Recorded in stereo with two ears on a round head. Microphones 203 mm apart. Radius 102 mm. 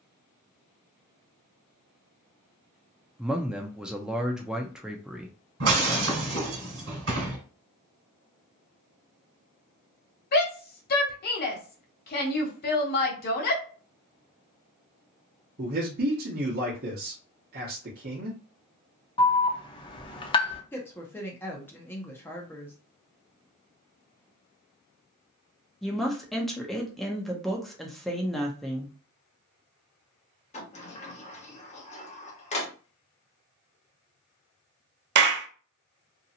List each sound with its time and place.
3.2 s a man speaking: 5° right (ahead or behind), 0.6 m
5.6 s breaking glass: 60° right (ahead or behind), 1.7 m
10.3 s a shout: 45° left (ahead or behind), 1.3 m
15.6 s a man speaking: 45° right (ahead or behind), 1.0 m
19.2 s an alarm: 20° left (ahead or behind), 0.5 m
20.7 s a woman speaking: 10° left (ahead or behind), 0.8 m
25.8 s a woman speaking: centre (ahead or behind), 0.8 m
30.5 s a sliding door: 30° left (ahead or behind), 0.8 m
35.1 s a clap: 45° right (ahead or behind), 0.7 m